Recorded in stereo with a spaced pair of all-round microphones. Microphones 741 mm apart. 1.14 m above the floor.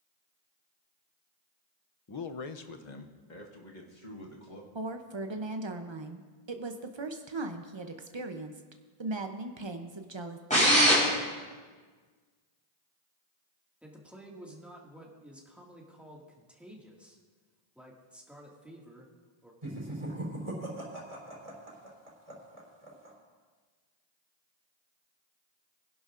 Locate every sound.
2.1 s a man speaking: 30° left (ahead or behind), 0.6 m; by 4.7 s 85° left, 2.5 m
4.8 s a woman speaking: 40° right (ahead or behind), 0.7 m
10.5 s a drill: 10° left (ahead or behind), 4.5 m
13.8 s a man speaking: centre (ahead or behind), 1.9 m
19.6 s laughter: 50° right (ahead or behind), 3.5 m